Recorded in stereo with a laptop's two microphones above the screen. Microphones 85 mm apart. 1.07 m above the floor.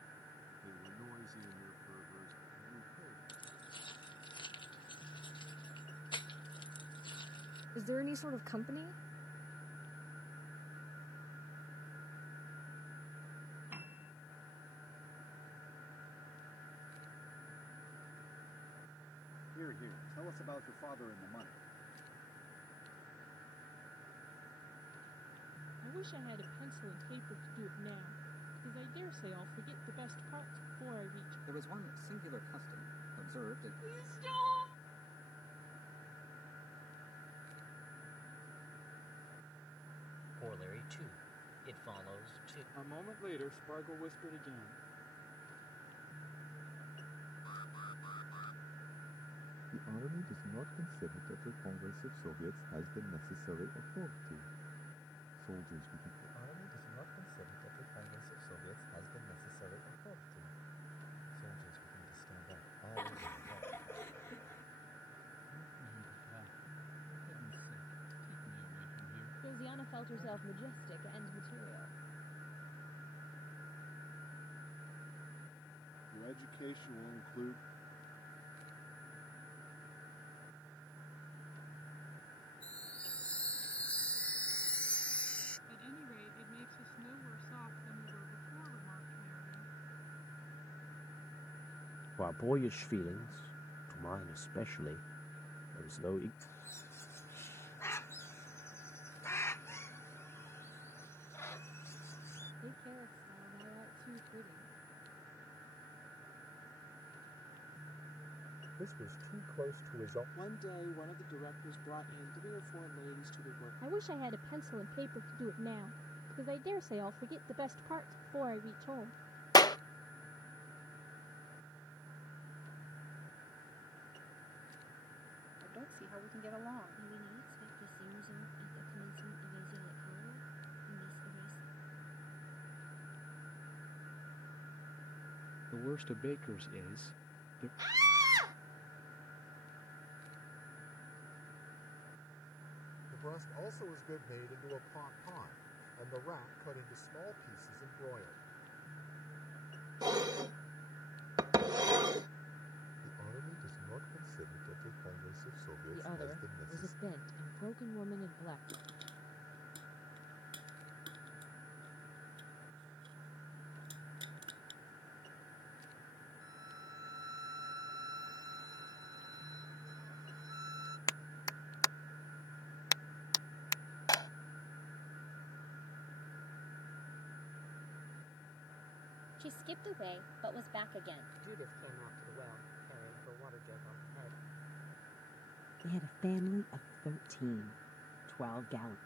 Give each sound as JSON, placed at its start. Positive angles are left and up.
{"t": 0.6, "sound": "a man speaking", "side_deg": -50}
{"t": 3.3, "sound": "keys jangling", "side_deg": 70}
{"t": 7.8, "sound": "a woman speaking", "side_deg": -40}
{"t": 13.7, "sound": "a piano", "side_deg": -25}
{"t": 19.6, "sound": "a man speaking", "side_deg": 45}
{"t": 25.8, "sound": "a woman speaking", "side_deg": -65}
{"t": 31.5, "sound": "a man speaking", "side_deg": -45}
{"t": 33.8, "sound": "crying", "side_deg": -10}
{"t": 40.4, "sound": "a man speaking", "side_deg": -5}
{"t": 42.7, "sound": "a man speaking", "side_deg": 10}
{"t": 47.5, "sound": "an alarm", "side_deg": 70}
{"t": 49.7, "sound": "a man speaking", "side_deg": -55}
{"t": 56.2, "sound": "a man speaking", "side_deg": 65}
{"t": 63.0, "sound": "laughter", "side_deg": 35}
{"t": 65.5, "sound": "a man speaking", "side_deg": -20}
{"t": 69.4, "sound": "a woman speaking", "side_deg": 80}
{"t": 76.1, "sound": "a man speaking", "side_deg": 75}
{"t": 82.6, "sound": "a chime", "side_deg": 15}
{"t": 85.7, "sound": "a woman speaking", "side_deg": 15}
{"t": 92.2, "sound": "a man speaking", "side_deg": 30}
{"t": 96.4, "sound": "a bird", "side_deg": 30}
{"t": 102.6, "sound": "a woman speaking", "side_deg": -70}
{"t": 108.8, "sound": "a man speaking", "side_deg": -40}
{"t": 110.3, "sound": "a woman speaking", "side_deg": 70}
{"t": 113.8, "sound": "a woman speaking", "side_deg": -50}
{"t": 119.5, "sound": "a clap", "side_deg": 50}
{"t": 125.6, "sound": "a woman speaking", "side_deg": -15}
{"t": 127.0, "sound": "a woman speaking", "side_deg": -90}
{"t": 135.7, "sound": "a man speaking", "side_deg": 15}
{"t": 137.8, "sound": "a scream", "side_deg": -50}
{"t": 143.1, "sound": "a man speaking", "side_deg": 40}
{"t": 150.0, "sound": "dishes clattering", "side_deg": -50}
{"t": 153.0, "sound": "a man speaking", "side_deg": -55}
{"t": 155.9, "sound": "a woman speaking", "side_deg": 55}
{"t": 158.7, "sound": "crushing", "side_deg": -80}
{"t": 166.4, "sound": "a violin", "side_deg": -50}
{"t": 171.1, "sound": "a clap", "side_deg": 40}
{"t": 174.1, "sound": "a clap", "side_deg": 50}
{"t": 179.4, "sound": "a woman speaking", "side_deg": -85}
{"t": 181.4, "sound": "a woman speaking", "side_deg": -45}
{"t": 185.8, "sound": "a woman speaking", "side_deg": 30}